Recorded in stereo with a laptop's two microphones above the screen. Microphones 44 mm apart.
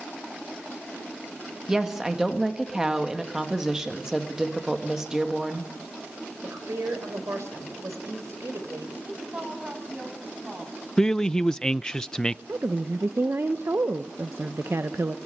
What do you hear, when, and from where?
1.7 s a woman speaking: 15° right (ahead or behind), 1.6 m
6.4 s a woman speaking: 85° right, 4.5 m
9.0 s a woman speaking: 30° right (ahead or behind), 8.5 m
11.0 s a man speaking: 15° left (ahead or behind), 0.5 m
12.5 s a woman speaking: 60° right (ahead or behind), 0.7 m